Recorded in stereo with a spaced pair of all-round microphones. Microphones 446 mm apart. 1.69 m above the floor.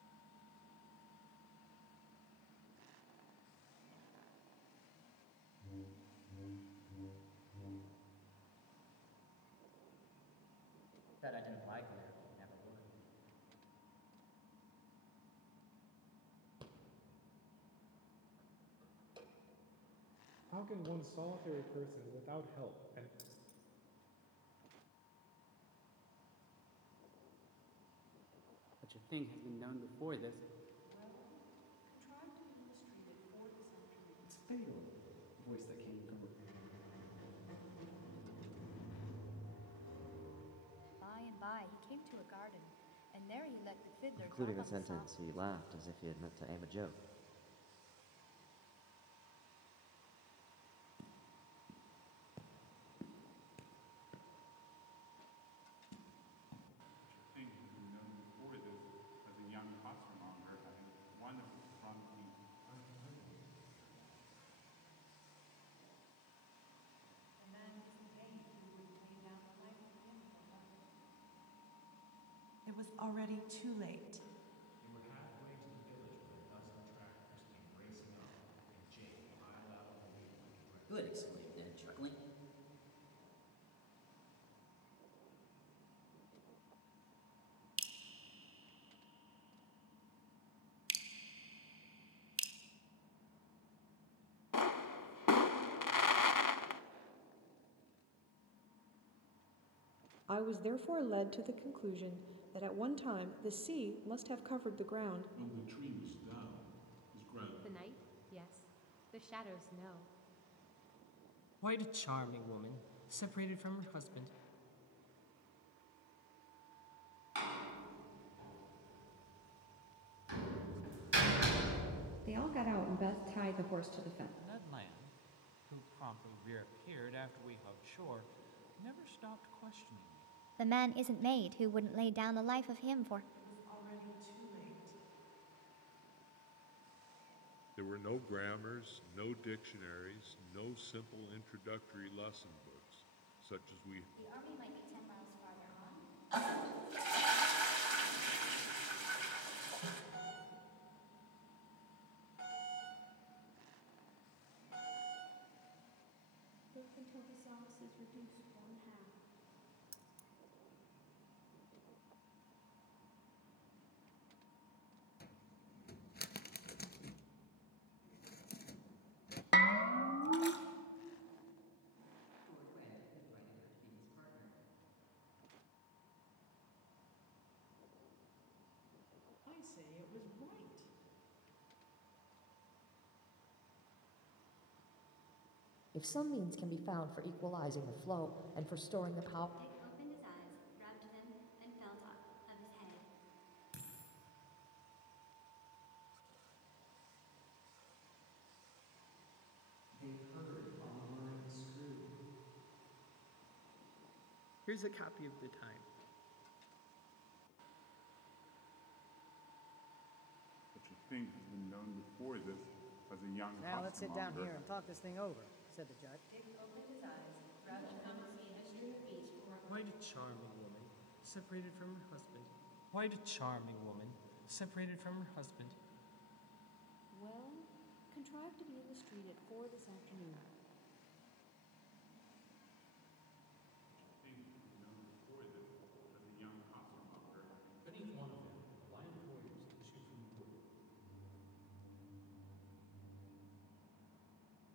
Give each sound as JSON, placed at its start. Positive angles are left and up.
{"t": 5.6, "sound": "a whoosh", "side_deg": 20, "distance_m": 0.6}
{"t": 11.2, "sound": "a man speaking", "side_deg": 70, "distance_m": 3.0}
{"t": 16.6, "sound": "a rattle", "side_deg": -10, "distance_m": 3.0}
{"t": 20.5, "sound": "a man speaking", "side_deg": -20, "distance_m": 1.2}
{"t": 23.2, "sound": "keys jangling", "side_deg": 75, "distance_m": 8.5}
{"t": 28.8, "sound": "a man speaking", "side_deg": -10, "distance_m": 1.2}
{"t": 30.8, "sound": "a woman speaking", "side_deg": 75, "distance_m": 5.5}
{"t": 34.2, "sound": "a man speaking", "side_deg": 75, "distance_m": 2.0}
{"t": 36.4, "sound": "a squeak", "side_deg": 55, "distance_m": 6.5}
{"t": 41.0, "sound": "a woman speaking", "side_deg": 85, "distance_m": 1.1}
{"t": 44.2, "sound": "a man speaking", "side_deg": -10, "distance_m": 0.7}
{"t": 51.0, "sound": "footsteps", "side_deg": -30, "distance_m": 3.0}
{"t": 57.0, "sound": "a man speaking", "side_deg": -80, "distance_m": 4.0}
{"t": 62.6, "sound": "a man speaking", "side_deg": 5, "distance_m": 7.5}
{"t": 67.4, "sound": "a woman speaking", "side_deg": 55, "distance_m": 4.0}
{"t": 72.7, "sound": "a woman speaking", "side_deg": -65, "distance_m": 2.0}
{"t": 74.8, "sound": "a man speaking", "side_deg": 40, "distance_m": 8.5}
{"t": 80.9, "sound": "a man speaking", "side_deg": 35, "distance_m": 3.0}
{"t": 87.8, "sound": "dripping", "side_deg": -30, "distance_m": 1.2}
{"t": 94.5, "sound": "a pop", "side_deg": 45, "distance_m": 0.6}
{"t": 100.3, "sound": "a woman speaking", "side_deg": -15, "distance_m": 1.1}
{"t": 105.3, "sound": "a man speaking", "side_deg": -35, "distance_m": 3.5}
{"t": 107.6, "sound": "a woman speaking", "side_deg": 0, "distance_m": 1.1}
{"t": 111.6, "sound": "a man speaking", "side_deg": 45, "distance_m": 0.8}
{"t": 117.3, "sound": "a door slam", "side_deg": -70, "distance_m": 5.0}
{"t": 122.2, "sound": "a woman speaking", "side_deg": -20, "distance_m": 1.4}
{"t": 124.4, "sound": "a man speaking", "side_deg": -70, "distance_m": 0.9}
{"t": 130.6, "sound": "a woman speaking", "side_deg": -80, "distance_m": 0.5}
{"t": 133.3, "sound": "a woman speaking", "side_deg": -75, "distance_m": 7.0}
{"t": 137.8, "sound": "a man speaking", "side_deg": 25, "distance_m": 0.6}
{"t": 144.2, "sound": "a woman speaking", "side_deg": 75, "distance_m": 5.5}
{"t": 146.3, "sound": "a toilet flushing", "side_deg": -80, "distance_m": 2.5}
{"t": 150.1, "sound": "a doorbell", "side_deg": 40, "distance_m": 8.5}
{"t": 156.7, "sound": "a woman speaking", "side_deg": -15, "distance_m": 3.5}
{"t": 159.9, "sound": "keys jangling", "side_deg": -30, "distance_m": 0.7}
{"t": 165.2, "sound": "a cupboard door", "side_deg": 20, "distance_m": 0.7}
{"t": 169.5, "sound": "a bell", "side_deg": 25, "distance_m": 1.5}
{"t": 172.5, "sound": "a woman speaking", "side_deg": 35, "distance_m": 4.5}
{"t": 179.5, "sound": "a woman speaking", "side_deg": 15, "distance_m": 3.5}
{"t": 185.9, "sound": "a woman speaking", "side_deg": 10, "distance_m": 1.5}
{"t": 189.6, "sound": "a woman speaking", "side_deg": 40, "distance_m": 4.0}
{"t": 193.7, "sound": "a dropped coin", "side_deg": -65, "distance_m": 4.0}
{"t": 199.9, "sound": "a woman speaking", "side_deg": -75, "distance_m": 9.5}
{"t": 204.7, "sound": "a man speaking", "side_deg": 30, "distance_m": 0.9}
{"t": 210.8, "sound": "a man speaking", "side_deg": 5, "distance_m": 1.8}
{"t": 213.6, "sound": "a man speaking", "side_deg": 5, "distance_m": 0.6}
{"t": 216.3, "sound": "a woman speaking", "side_deg": 80, "distance_m": 4.5}
{"t": 217.7, "sound": "a woman speaking", "side_deg": -55, "distance_m": 6.5}
{"t": 219.7, "sound": "a man speaking", "side_deg": 30, "distance_m": 1.5}
{"t": 222.9, "sound": "a man speaking", "side_deg": 60, "distance_m": 0.8}
{"t": 227.1, "sound": "a woman speaking", "side_deg": 10, "distance_m": 1.5}
{"t": 233.9, "sound": "a man speaking", "side_deg": 35, "distance_m": 5.5}
{"t": 237.8, "sound": "a man speaking", "side_deg": -20, "distance_m": 8.5}
{"t": 241.0, "sound": "a whoosh", "side_deg": 70, "distance_m": 5.5}